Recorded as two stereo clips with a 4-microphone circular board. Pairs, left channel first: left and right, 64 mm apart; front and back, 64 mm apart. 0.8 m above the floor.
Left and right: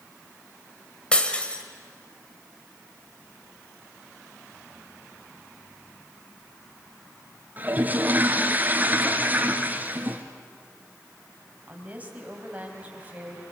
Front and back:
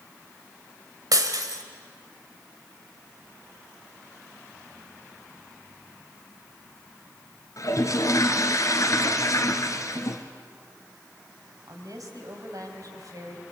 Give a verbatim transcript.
On this, the overlanders were fared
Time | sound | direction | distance
1.1 | breaking glass | 165° left | 2 m
7.6 | a toilet flushing | 30° right | 1.9 m
11.7 | a woman speaking | 155° right | 4.5 m